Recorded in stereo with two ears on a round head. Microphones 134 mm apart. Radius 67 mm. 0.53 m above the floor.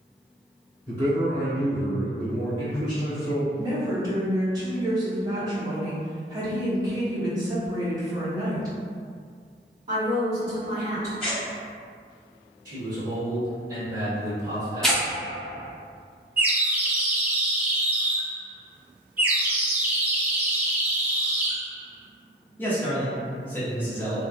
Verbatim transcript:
The better I knew her, the more interest I felt. Never during their two years of matrimony had he and Katie been separated for a night. I rose and took my hat. She was old and badly puffed out. "Yes, darling," said Missus L.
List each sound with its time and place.
0.9 s a man speaking: 30° right (ahead or behind), 1.3 m; by 3.5 s 45° left (ahead or behind), 1.4 m
3.6 s a woman speaking: 25° right (ahead or behind), 0.7 m
9.9 s a woman speaking: 40° right (ahead or behind), 1.7 m
11.2 s tearing paper: 35° left (ahead or behind), 1.1 m
12.7 s a man speaking: 25° right (ahead or behind), 1.8 m
14.8 s tearing paper: 5° left (ahead or behind), 0.5 m
16.4 s a bird: 10° right (ahead or behind), 0.7 m
22.6 s a man speaking: 10° left (ahead or behind), 0.7 m